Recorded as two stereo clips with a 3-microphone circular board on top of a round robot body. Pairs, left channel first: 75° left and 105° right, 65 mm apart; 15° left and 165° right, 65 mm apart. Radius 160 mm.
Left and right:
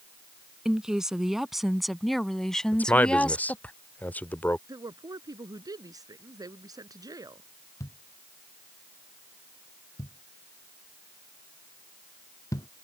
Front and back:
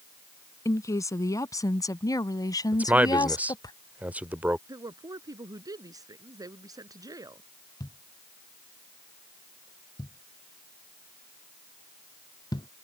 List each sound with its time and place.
0.7 s a woman speaking: 25° right; by 3.7 s 5° left
2.7 s a man speaking: 135° left
4.7 s a woman speaking: 135° right
7.8 s a thud: 35° left